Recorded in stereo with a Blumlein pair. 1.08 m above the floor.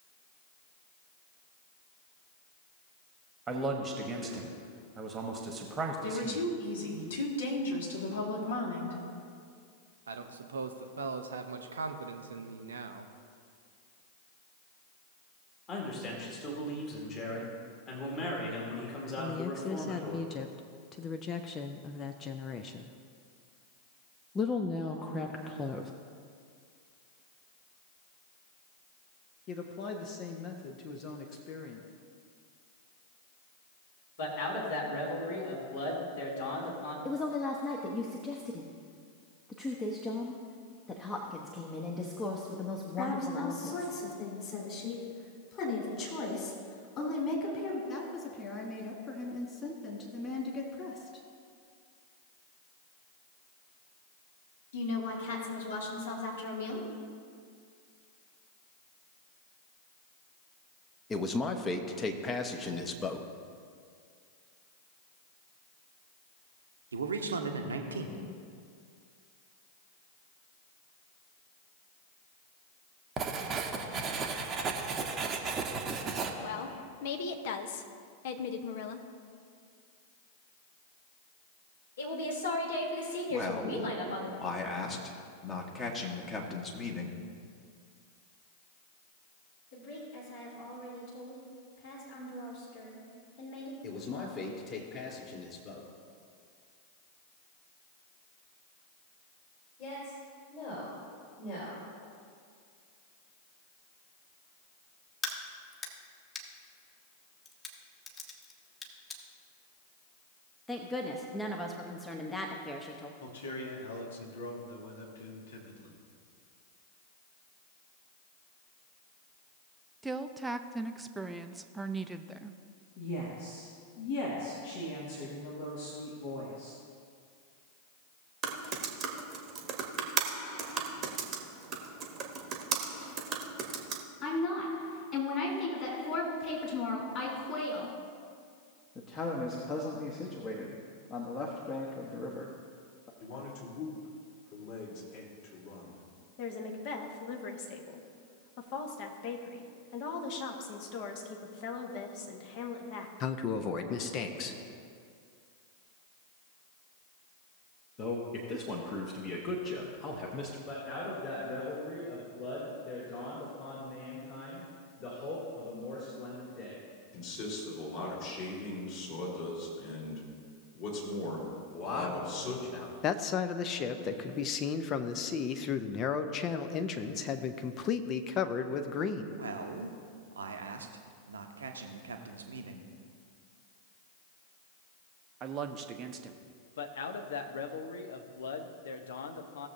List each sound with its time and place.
3.5 s a man speaking: 20° right, 1.2 m
6.0 s a woman speaking: 65° left, 2 m
10.1 s a man speaking: 65° right, 0.6 m
15.7 s a man speaking: 25° left, 2 m
19.2 s a woman speaking: 25° left, 0.6 m
24.4 s a woman speaking: 15° left, 0.6 m
29.5 s a man speaking: 35° left, 0.9 m
34.2 s a man speaking: 60° left, 3 m
37.0 s a woman speaking: 15° left, 1.1 m
43.0 s a woman speaking: 30° left, 4 m
47.9 s a woman speaking: 15° left, 2.5 m
54.7 s a woman speaking: 60° left, 2.5 m
61.1 s a man speaking: 15° left, 1.0 m
66.9 s a man speaking: 70° right, 1.0 m
73.2 s writing: 25° right, 1.0 m
76.4 s a woman speaking: 55° left, 0.9 m
82.0 s a woman speaking: 70° left, 2 m
83.3 s a man speaking: 20° left, 1.5 m
89.7 s a woman speaking: 55° left, 3 m
93.8 s a man speaking: 25° left, 3.5 m
99.8 s a woman speaking: 40° left, 4 m
105.2 s a crack: 20° left, 1.5 m
110.7 s a woman speaking: 10° left, 0.9 m
113.2 s a man speaking: 65° left, 2.0 m
120.0 s a woman speaking: 10° right, 0.6 m
123.0 s a woman speaking: 55° left, 1.9 m
128.4 s typing on a keyboard: 35° right, 1.1 m
134.2 s a woman speaking: 30° left, 4 m
138.9 s a man speaking: 25° left, 1.3 m
143.2 s a man speaking: 45° left, 3.5 m
146.4 s a woman speaking: 45° left, 1.5 m
153.2 s a man speaking: 35° left, 0.8 m
158.0 s a man speaking: 35° left, 1.3 m
160.7 s a man speaking: 40° left, 3.5 m
167.1 s a man speaking: 45° left, 3.5 m
171.7 s a man speaking: 40° left, 2.5 m
173.0 s a man speaking: 30° left, 0.8 m
179.3 s a man speaking: 70° right, 0.9 m
185.4 s a man speaking: 35° right, 0.8 m
186.8 s a man speaking: 65° left, 0.9 m